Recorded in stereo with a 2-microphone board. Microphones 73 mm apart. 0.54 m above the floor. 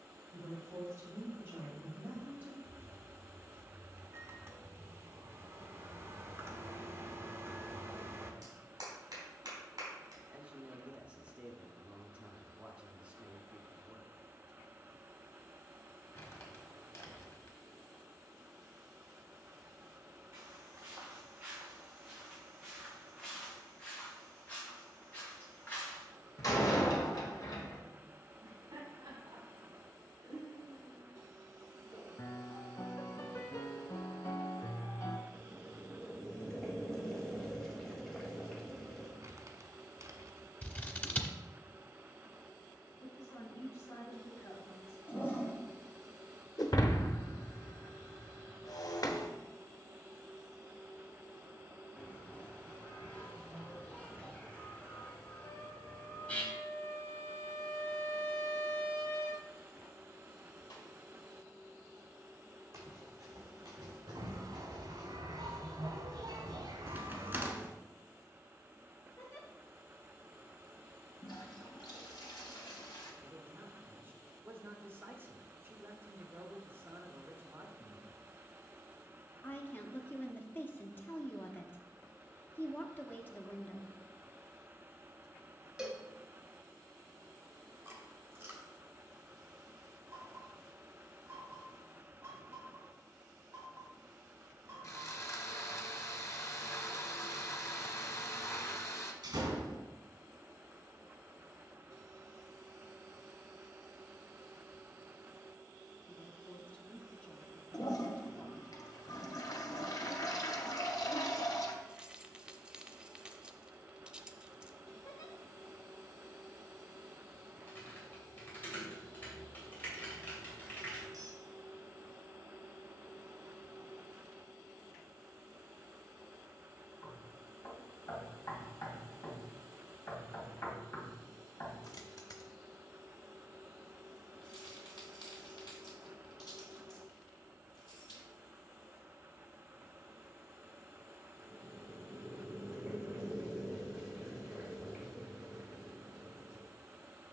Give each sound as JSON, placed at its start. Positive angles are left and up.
{"t": 0.3, "sound": "a woman speaking", "side_deg": -45, "distance_m": 4.0}
{"t": 2.6, "sound": "a microwave", "side_deg": -35, "distance_m": 0.8}
{"t": 8.4, "sound": "a clap", "side_deg": -60, "distance_m": 3.0}
{"t": 10.3, "sound": "a man speaking", "side_deg": -15, "distance_m": 0.7}
{"t": 16.1, "sound": "crumpling", "side_deg": 35, "distance_m": 1.4}
{"t": 20.3, "sound": "footsteps", "side_deg": -35, "distance_m": 2.0}
{"t": 26.4, "sound": "a door slam", "side_deg": 55, "distance_m": 1.5}
{"t": 28.4, "sound": "laughter", "side_deg": -60, "distance_m": 3.0}
{"t": 32.2, "sound": "a piano", "side_deg": 50, "distance_m": 0.8}
{"t": 35.3, "sound": "boiling", "side_deg": 5, "distance_m": 1.6}
{"t": 39.2, "sound": "crumpling", "side_deg": -45, "distance_m": 0.7}
{"t": 40.6, "sound": "scissors", "side_deg": 20, "distance_m": 0.7}
{"t": 43.0, "sound": "a woman speaking", "side_deg": 50, "distance_m": 1.7}
{"t": 45.1, "sound": "a toilet flushing", "side_deg": 35, "distance_m": 1.8}
{"t": 46.6, "sound": "breaking glass", "side_deg": 60, "distance_m": 0.7}
{"t": 52.0, "sound": "a bell", "side_deg": 20, "distance_m": 1.5}
{"t": 55.4, "sound": "a trumpet", "side_deg": 55, "distance_m": 1.4}
{"t": 60.7, "sound": "a snare drum", "side_deg": 75, "distance_m": 1.5}
{"t": 62.7, "sound": "running footsteps", "side_deg": -40, "distance_m": 2.0}
{"t": 64.2, "sound": "a bell", "side_deg": -80, "distance_m": 1.4}
{"t": 66.9, "sound": "a crack", "side_deg": -25, "distance_m": 0.9}
{"t": 69.2, "sound": "a giggle", "side_deg": 50, "distance_m": 1.5}
{"t": 71.2, "sound": "a toilet flushing", "side_deg": 75, "distance_m": 1.4}
{"t": 73.2, "sound": "a man speaking", "side_deg": -30, "distance_m": 0.8}
{"t": 79.4, "sound": "a woman speaking", "side_deg": 25, "distance_m": 0.8}
{"t": 85.8, "sound": "a cowbell", "side_deg": -10, "distance_m": 0.9}
{"t": 87.8, "sound": "chewing", "side_deg": -30, "distance_m": 1.3}
{"t": 90.1, "sound": "knocking", "side_deg": -30, "distance_m": 2.5}
{"t": 94.8, "sound": "sawing", "side_deg": 45, "distance_m": 0.8}
{"t": 99.2, "sound": "a door slam", "side_deg": -65, "distance_m": 3.5}
{"t": 106.1, "sound": "a woman speaking", "side_deg": 15, "distance_m": 0.6}
{"t": 107.7, "sound": "a toilet flushing", "side_deg": 55, "distance_m": 0.8}
{"t": 111.8, "sound": "keys jangling", "side_deg": -15, "distance_m": 0.5}
{"t": 115.0, "sound": "a giggle", "side_deg": 60, "distance_m": 0.7}
{"t": 117.7, "sound": "typing on a keyboard", "side_deg": 30, "distance_m": 2.5}
{"t": 121.1, "sound": "a squeak", "side_deg": -50, "distance_m": 0.9}
{"t": 127.0, "sound": "knocking", "side_deg": 50, "distance_m": 2.5}
{"t": 131.8, "sound": "a dropped coin", "side_deg": 60, "distance_m": 0.7}
{"t": 134.4, "sound": "keys jangling", "side_deg": 70, "distance_m": 2.0}
{"t": 141.4, "sound": "boiling", "side_deg": -10, "distance_m": 2.5}